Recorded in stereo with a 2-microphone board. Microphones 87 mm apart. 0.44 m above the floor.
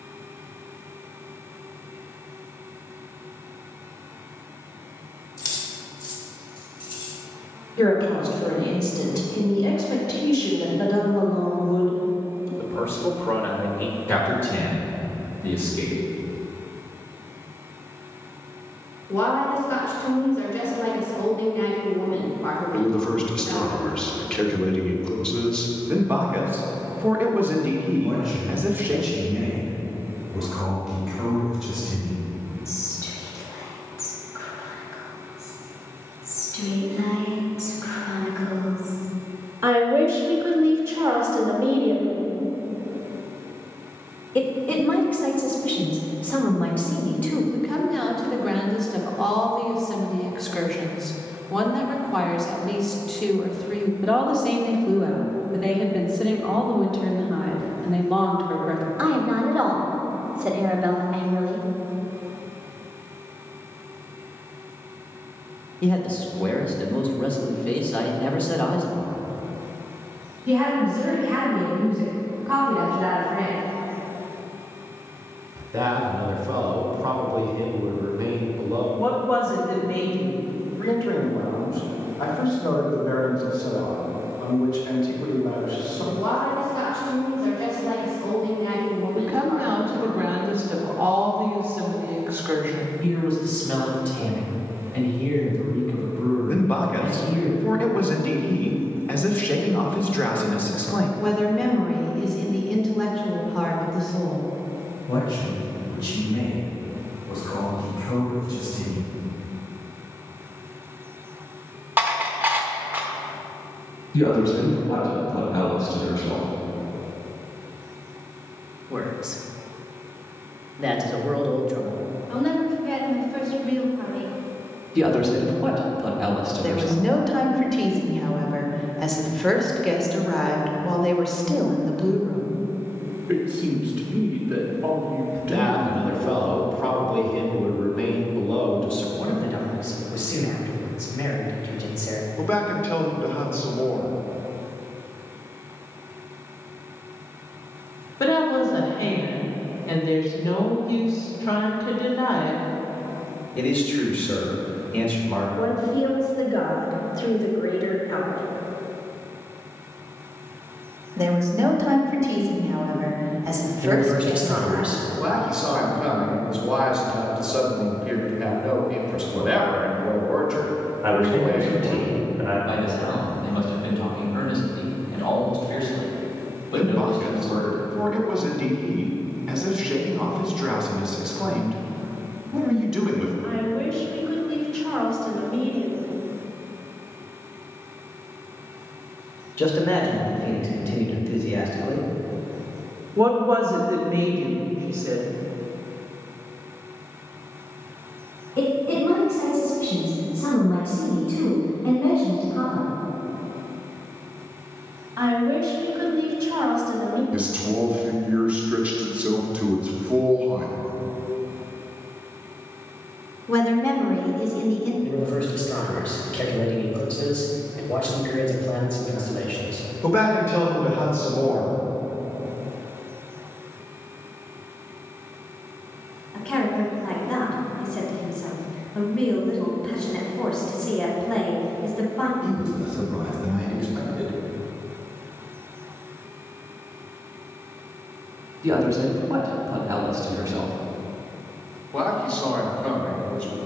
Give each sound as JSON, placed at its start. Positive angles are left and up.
{"t": 5.4, "sound": "keys jangling", "side_deg": 45, "distance_m": 1.1}
{"t": 7.8, "sound": "a woman speaking", "side_deg": 50, "distance_m": 1.5}
{"t": 12.6, "sound": "a man speaking", "side_deg": 30, "distance_m": 1.0}
{"t": 14.1, "sound": "a man speaking", "side_deg": 25, "distance_m": 1.2}
{"t": 19.1, "sound": "a woman speaking", "side_deg": 30, "distance_m": 1.8}
{"t": 22.7, "sound": "a man speaking", "side_deg": 10, "distance_m": 0.8}
{"t": 25.9, "sound": "a man speaking", "side_deg": -25, "distance_m": 0.8}
{"t": 28.0, "sound": "a man speaking", "side_deg": -5, "distance_m": 1.9}
{"t": 32.6, "sound": "whispering", "side_deg": 30, "distance_m": 2.0}
{"t": 39.6, "sound": "a woman speaking", "side_deg": -30, "distance_m": 0.9}
{"t": 44.4, "sound": "a woman speaking", "side_deg": 20, "distance_m": 1.0}
{"t": 47.5, "sound": "a woman speaking", "side_deg": 5, "distance_m": 0.8}
{"t": 54.0, "sound": "a woman speaking", "side_deg": 10, "distance_m": 0.9}
{"t": 59.0, "sound": "a woman speaking", "side_deg": -15, "distance_m": 1.1}
{"t": 65.8, "sound": "a man speaking", "side_deg": 20, "distance_m": 0.7}
{"t": 70.5, "sound": "a woman speaking", "side_deg": -20, "distance_m": 1.4}
{"t": 75.6, "sound": "a man speaking", "side_deg": -45, "distance_m": 1.1}
{"t": 79.0, "sound": "a woman speaking", "side_deg": 30, "distance_m": 1.5}
{"t": 80.8, "sound": "a man speaking", "side_deg": 50, "distance_m": 1.6}
{"t": 86.1, "sound": "a woman speaking", "side_deg": 45, "distance_m": 1.7}
{"t": 89.2, "sound": "a woman speaking", "side_deg": -25, "distance_m": 0.9}
{"t": 93.0, "sound": "a man speaking", "side_deg": 15, "distance_m": 2.0}
{"t": 96.5, "sound": "a man speaking", "side_deg": 20, "distance_m": 0.7}
{"t": 101.2, "sound": "a woman speaking", "side_deg": 5, "distance_m": 0.8}
{"t": 105.1, "sound": "a man speaking", "side_deg": 60, "distance_m": 1.7}
{"t": 112.0, "sound": "dishes clattering", "side_deg": -20, "distance_m": 0.6}
{"t": 114.1, "sound": "a man speaking", "side_deg": 50, "distance_m": 2.0}
{"t": 118.9, "sound": "a man speaking", "side_deg": -10, "distance_m": 0.7}
{"t": 122.3, "sound": "a woman speaking", "side_deg": 5, "distance_m": 1.6}
{"t": 125.0, "sound": "a man speaking", "side_deg": -5, "distance_m": 1.1}
{"t": 126.6, "sound": "a woman speaking", "side_deg": 5, "distance_m": 0.8}
{"t": 133.3, "sound": "a man speaking", "side_deg": -20, "distance_m": 0.7}
{"t": 135.3, "sound": "a man speaking", "side_deg": 10, "distance_m": 1.3}
{"t": 139.2, "sound": "a man speaking", "side_deg": 40, "distance_m": 1.6}
{"t": 142.4, "sound": "a man speaking", "side_deg": 25, "distance_m": 0.8}
{"t": 148.2, "sound": "a woman speaking", "side_deg": 40, "distance_m": 0.9}
{"t": 153.6, "sound": "a man speaking", "side_deg": 20, "distance_m": 1.2}
{"t": 155.6, "sound": "a woman speaking", "side_deg": 45, "distance_m": 1.1}
{"t": 161.2, "sound": "a woman speaking", "side_deg": -35, "distance_m": 1.0}
{"t": 163.8, "sound": "a man speaking", "side_deg": -15, "distance_m": 1.0}
{"t": 165.2, "sound": "a man speaking", "side_deg": -5, "distance_m": 1.1}
{"t": 171.0, "sound": "a man speaking", "side_deg": -25, "distance_m": 1.0}
{"t": 172.7, "sound": "a man speaking", "side_deg": 65, "distance_m": 2.0}
{"t": 176.7, "sound": "a man speaking", "side_deg": -5, "distance_m": 1.1}
{"t": 183.4, "sound": "a woman speaking", "side_deg": 10, "distance_m": 1.5}
{"t": 189.6, "sound": "a man speaking", "side_deg": 30, "distance_m": 1.2}
{"t": 193.2, "sound": "a woman speaking", "side_deg": -35, "distance_m": 0.8}
{"t": 198.6, "sound": "a woman speaking", "side_deg": 40, "distance_m": 1.4}
{"t": 205.2, "sound": "a woman speaking", "side_deg": -40, "distance_m": 1.0}
{"t": 207.3, "sound": "a man speaking", "side_deg": -15, "distance_m": 0.8}
{"t": 213.5, "sound": "a woman speaking", "side_deg": 30, "distance_m": 0.9}
{"t": 215.0, "sound": "a man speaking", "side_deg": 30, "distance_m": 1.1}
{"t": 220.0, "sound": "a man speaking", "side_deg": 30, "distance_m": 1.2}
{"t": 226.3, "sound": "a woman speaking", "side_deg": 15, "distance_m": 1.2}
{"t": 232.4, "sound": "a man speaking", "side_deg": -10, "distance_m": 1.9}
{"t": 238.6, "sound": "a man speaking", "side_deg": -40, "distance_m": 1.1}
{"t": 241.9, "sound": "a man speaking", "side_deg": 15, "distance_m": 1.3}